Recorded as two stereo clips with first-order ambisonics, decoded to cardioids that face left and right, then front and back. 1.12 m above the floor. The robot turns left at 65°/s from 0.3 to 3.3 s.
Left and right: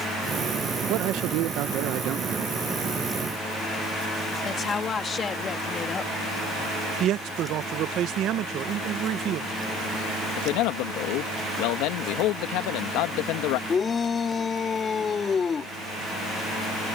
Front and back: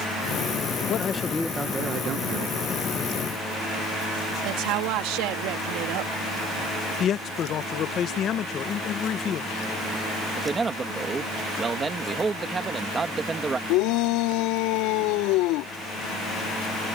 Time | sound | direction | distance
0.9 | a man speaking | 55° right | ?
4.4 | a woman speaking | 160° left | ?
7.0 | a man speaking | 50° right | ?
10.4 | a man speaking | 110° left | ?
13.7 | a shout | 20° left | ?